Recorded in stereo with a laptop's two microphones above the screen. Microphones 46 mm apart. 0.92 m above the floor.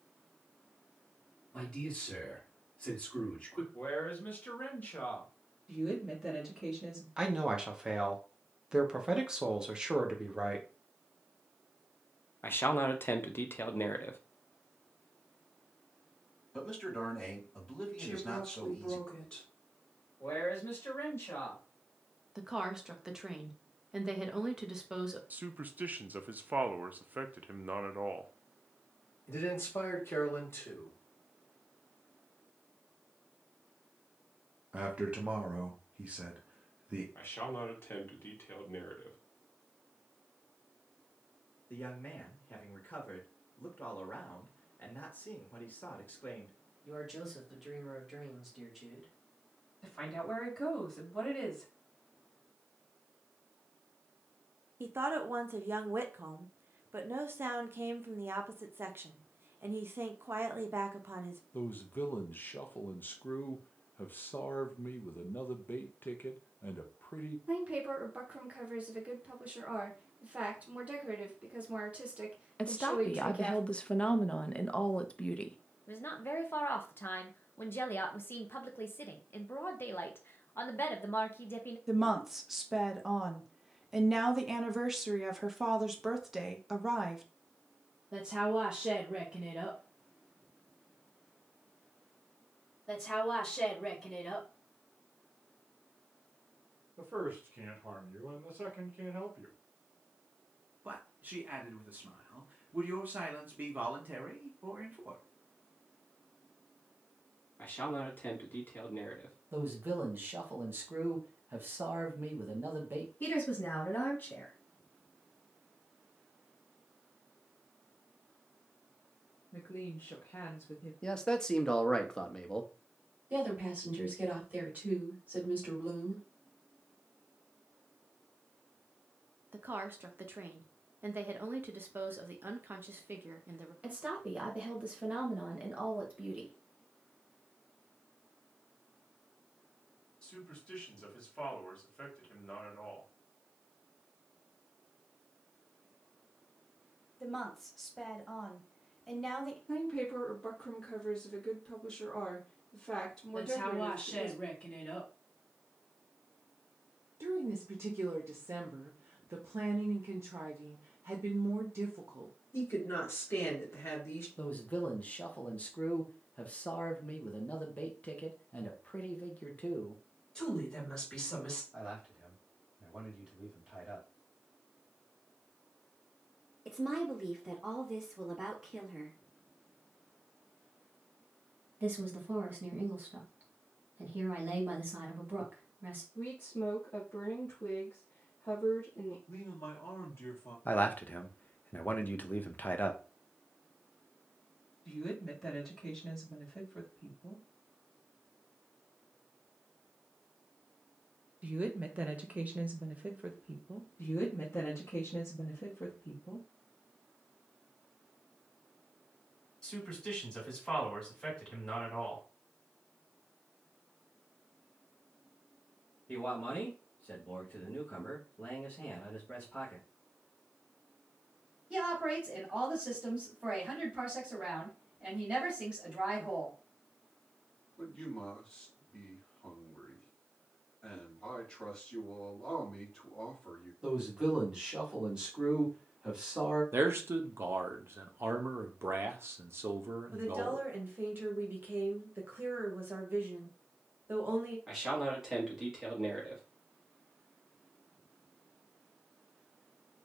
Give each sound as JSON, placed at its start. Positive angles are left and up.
{"t": 1.5, "sound": "a man speaking", "side_deg": 20, "distance_m": 2.0}
{"t": 3.7, "sound": "a man speaking", "side_deg": 40, "distance_m": 1.1}
{"t": 5.7, "sound": "a woman speaking", "side_deg": -15, "distance_m": 1.6}
{"t": 7.2, "sound": "a man speaking", "side_deg": -15, "distance_m": 0.6}
{"t": 12.4, "sound": "a man speaking", "side_deg": 55, "distance_m": 0.5}
{"t": 16.5, "sound": "a man speaking", "side_deg": 10, "distance_m": 2.5}
{"t": 18.0, "sound": "a woman speaking", "side_deg": 20, "distance_m": 2.5}
{"t": 20.2, "sound": "a man speaking", "side_deg": 65, "distance_m": 1.7}
{"t": 22.4, "sound": "a woman speaking", "side_deg": -15, "distance_m": 0.5}
{"t": 25.3, "sound": "a man speaking", "side_deg": -35, "distance_m": 0.5}
{"t": 29.3, "sound": "a man speaking", "side_deg": 70, "distance_m": 1.5}
{"t": 34.7, "sound": "a man speaking", "side_deg": -30, "distance_m": 0.6}
{"t": 37.1, "sound": "a man speaking", "side_deg": 60, "distance_m": 1.2}
{"t": 41.7, "sound": "a man speaking", "side_deg": 50, "distance_m": 1.5}
{"t": 46.8, "sound": "a man speaking", "side_deg": -5, "distance_m": 1.3}
{"t": 49.8, "sound": "a woman speaking", "side_deg": 5, "distance_m": 2.0}
{"t": 54.8, "sound": "a woman speaking", "side_deg": -55, "distance_m": 0.6}
{"t": 61.5, "sound": "a man speaking", "side_deg": 45, "distance_m": 0.6}
{"t": 67.5, "sound": "a woman speaking", "side_deg": -30, "distance_m": 0.9}
{"t": 72.6, "sound": "a woman speaking", "side_deg": 30, "distance_m": 0.5}
{"t": 75.9, "sound": "a woman speaking", "side_deg": 55, "distance_m": 0.7}
{"t": 81.9, "sound": "a woman speaking", "side_deg": -5, "distance_m": 0.5}
{"t": 88.1, "sound": "a woman speaking", "side_deg": -20, "distance_m": 0.5}
{"t": 92.9, "sound": "a woman speaking", "side_deg": 0, "distance_m": 2.0}
{"t": 97.0, "sound": "a man speaking", "side_deg": -45, "distance_m": 1.0}
{"t": 100.8, "sound": "a man speaking", "side_deg": -40, "distance_m": 0.7}
{"t": 107.6, "sound": "a man speaking", "side_deg": 50, "distance_m": 1.7}
{"t": 109.5, "sound": "a man speaking", "side_deg": -50, "distance_m": 1.0}
{"t": 113.2, "sound": "a woman speaking", "side_deg": 50, "distance_m": 1.4}
{"t": 119.5, "sound": "a woman speaking", "side_deg": 60, "distance_m": 0.7}
{"t": 121.0, "sound": "a man speaking", "side_deg": 20, "distance_m": 0.7}
{"t": 123.3, "sound": "a woman speaking", "side_deg": -40, "distance_m": 1.8}
{"t": 129.5, "sound": "a woman speaking", "side_deg": -50, "distance_m": 0.6}
{"t": 133.8, "sound": "a woman speaking", "side_deg": -30, "distance_m": 1.0}
{"t": 140.2, "sound": "a man speaking", "side_deg": 15, "distance_m": 1.6}
{"t": 147.2, "sound": "a woman speaking", "side_deg": 5, "distance_m": 1.3}
{"t": 149.7, "sound": "a woman speaking", "side_deg": 15, "distance_m": 1.6}
{"t": 153.3, "sound": "a woman speaking", "side_deg": 25, "distance_m": 1.4}
{"t": 157.2, "sound": "a woman speaking", "side_deg": -70, "distance_m": 0.6}
{"t": 162.5, "sound": "a woman speaking", "side_deg": 75, "distance_m": 1.7}
{"t": 164.4, "sound": "a man speaking", "side_deg": 30, "distance_m": 0.8}
{"t": 170.3, "sound": "a woman speaking", "side_deg": 10, "distance_m": 2.0}
{"t": 171.7, "sound": "a man speaking", "side_deg": -20, "distance_m": 1.9}
{"t": 176.7, "sound": "a woman speaking", "side_deg": -20, "distance_m": 1.0}
{"t": 181.8, "sound": "a woman speaking", "side_deg": -45, "distance_m": 1.2}
{"t": 186.2, "sound": "a woman speaking", "side_deg": 45, "distance_m": 0.9}
{"t": 189.3, "sound": "a man speaking", "side_deg": 75, "distance_m": 1.2}
{"t": 190.7, "sound": "a man speaking", "side_deg": 40, "distance_m": 0.5}
{"t": 194.8, "sound": "a woman speaking", "side_deg": 5, "distance_m": 2.0}
{"t": 201.4, "sound": "a woman speaking", "side_deg": -30, "distance_m": 0.8}
{"t": 204.0, "sound": "a woman speaking", "side_deg": 70, "distance_m": 1.3}
{"t": 209.6, "sound": "a man speaking", "side_deg": 10, "distance_m": 2.5}
{"t": 216.1, "sound": "a man speaking", "side_deg": 25, "distance_m": 1.2}
{"t": 221.7, "sound": "a woman speaking", "side_deg": -25, "distance_m": 1.8}
{"t": 227.8, "sound": "a man speaking", "side_deg": 20, "distance_m": 2.0}
{"t": 233.8, "sound": "a man speaking", "side_deg": -20, "distance_m": 1.7}
{"t": 236.7, "sound": "a man speaking", "side_deg": -60, "distance_m": 0.6}
{"t": 240.1, "sound": "a woman speaking", "side_deg": -50, "distance_m": 1.0}
{"t": 244.7, "sound": "a man speaking", "side_deg": -10, "distance_m": 1.5}